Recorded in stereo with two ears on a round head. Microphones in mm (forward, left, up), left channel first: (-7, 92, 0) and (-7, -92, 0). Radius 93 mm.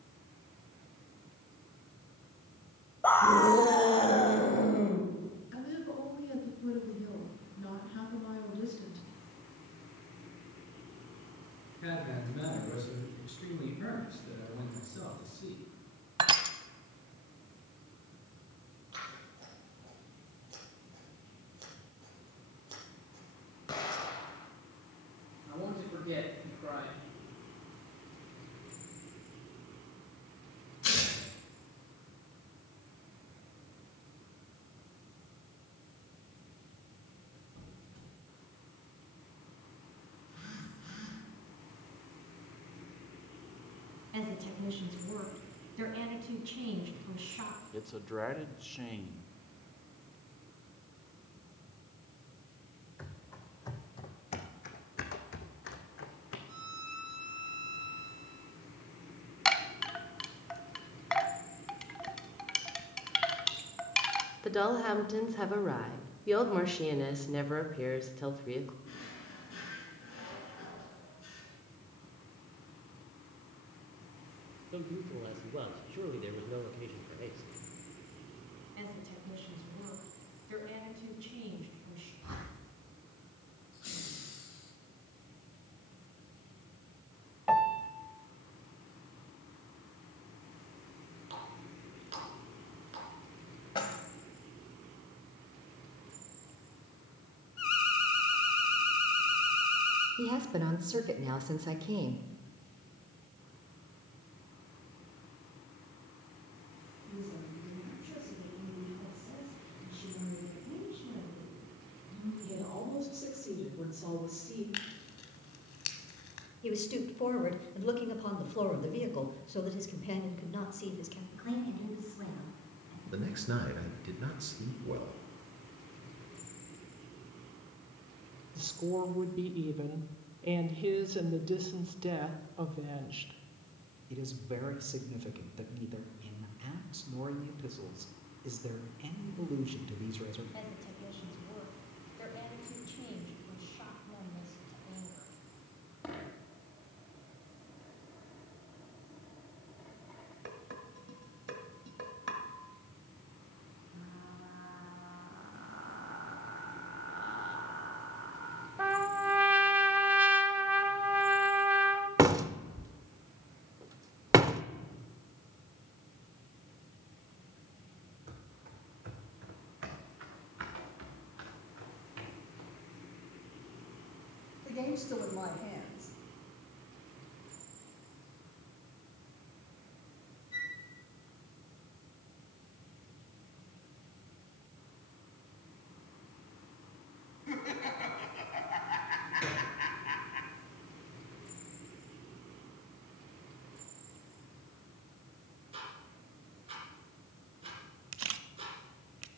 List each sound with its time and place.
3.0 s a scream: 10° left (ahead or behind), 1.8 m; by 5.0 s 45° left (ahead or behind), 1.9 m
5.5 s a woman speaking: 55° left (ahead or behind), 6 m
11.8 s a man speaking: 65° left (ahead or behind), 6.5 m
16.2 s crushing: 25° right (ahead or behind), 0.8 m
18.9 s scissors: 20° right (ahead or behind), 6 m
23.7 s an explosion: 20° left (ahead or behind), 2.0 m
25.5 s a man speaking: 15° right (ahead or behind), 7.5 m
30.8 s tearing paper: 75° left (ahead or behind), 4.5 m
37.5 s a squeak: 70° right (ahead or behind), 3.5 m
40.2 s a phone buzzing: 5° left (ahead or behind), 6.5 m
44.1 s a woman speaking: 70° right (ahead or behind), 3.5 m
47.7 s a man speaking: centre (ahead or behind), 0.8 m
53.0 s running footsteps: 5° left (ahead or behind), 1.5 m; by 56.4 s 65° left (ahead or behind), 1.8 m
56.5 s a violin: 40° right (ahead or behind), 6.5 m
59.5 s a chime: 5° left (ahead or behind), 0.9 m
64.4 s a woman speaking: centre (ahead or behind), 1.2 m
68.8 s a drawer: 70° left (ahead or behind), 4 m
74.7 s a man speaking: 35° right (ahead or behind), 1.1 m
78.8 s a woman speaking: 70° right (ahead or behind), 4 m
82.2 s a whoosh: 90° right, 5 m
83.7 s laughter: 65° left (ahead or behind), 1.8 m
87.5 s a piano: 5° right (ahead or behind), 1.3 m
91.3 s a running tap: 30° right (ahead or behind), 3.5 m
93.8 s keys jangling: 25° left (ahead or behind), 2 m
97.6 s an alarm: 80° left, 4 m
100.2 s a woman speaking: 20° right (ahead or behind), 0.9 m
107.1 s a woman speaking: 10° right (ahead or behind), 5 m
112.4 s a woman speaking: centre (ahead or behind), 9 m
114.7 s tearing paper: 80° left, 1.6 m
116.6 s a woman speaking: 35° left (ahead or behind), 1.6 m
121.3 s a woman speaking: 65° left (ahead or behind), 7.5 m
123.1 s a man speaking: 55° right (ahead or behind), 1.3 m
128.6 s a woman speaking: 25° right (ahead or behind), 1.0 m
134.1 s a man speaking: 30° right (ahead or behind), 1.2 m
140.5 s a woman speaking: 20° left (ahead or behind), 2.5 m
146.0 s a dropped coin: 5° left (ahead or behind), 5 m
150.4 s dishes clattering: 55° right (ahead or behind), 1.8 m
153.9 s frying: 60° right (ahead or behind), 2 m
158.8 s a trumpet: 10° right (ahead or behind), 0.7 m
162.2 s a door slam: 15° right (ahead or behind), 0.5 m
168.3 s running footsteps: 30° right (ahead or behind), 1.6 m; by 172.8 s 75° right (ahead or behind), 4.5 m
174.7 s a woman speaking: 15° left (ahead or behind), 2 m
180.5 s a flute: 20° left (ahead or behind), 3.5 m
187.5 s laughter: 40° left (ahead or behind), 3 m
189.4 s a gunshot: 5° left (ahead or behind), 3.5 m
195.7 s ticking: 30° right (ahead or behind), 4 m
198.1 s a camera shutter: 65° right (ahead or behind), 0.8 m